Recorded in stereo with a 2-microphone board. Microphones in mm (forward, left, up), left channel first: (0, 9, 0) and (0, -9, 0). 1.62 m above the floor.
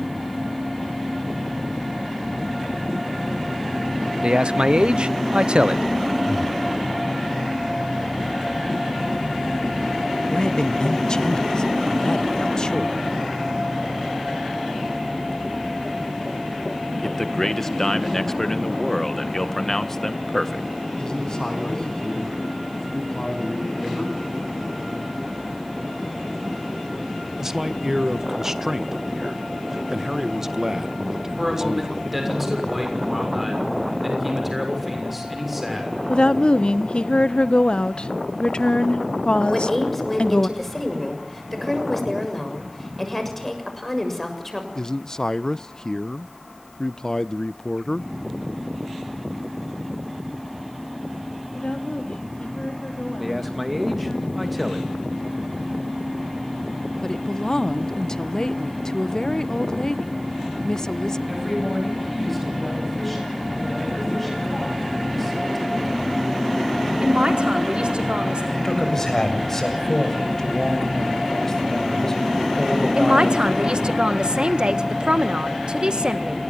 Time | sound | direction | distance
4.2 | a man speaking | 70° right (ahead or behind) | 0.7 m
6.3 | breathing | 5° right (ahead or behind) | 2 m
10.3 | a man speaking | 45° left (ahead or behind) | 1.2 m
17.0 | a man speaking | 15° left (ahead or behind) | 1.6 m
21.0 | a man speaking | 40° left (ahead or behind) | 9.5 m
27.4 | a man speaking | 30° right (ahead or behind) | 1.4 m
31.4 | a man speaking | 10° right (ahead or behind) | 6.5 m
36.1 | a woman speaking | 55° left (ahead or behind) | 1.0 m
39.5 | a woman speaking | 15° left (ahead or behind) | 7 m
44.8 | a man speaking | 30° left (ahead or behind) | 0.6 m
51.5 | a woman speaking | 70° left (ahead or behind) | 3.5 m
53.2 | a man speaking | 5° right (ahead or behind) | 1.9 m
57.0 | a woman speaking | 35° left (ahead or behind) | 0.8 m
61.3 | a woman speaking | centre (ahead or behind) | 9.5 m
67.0 | a man speaking | 75° right (ahead or behind) | 4.5 m
68.5 | a man speaking | 25° left (ahead or behind) | 7.5 m
73.0 | a man speaking | 55° right (ahead or behind) | 1.9 m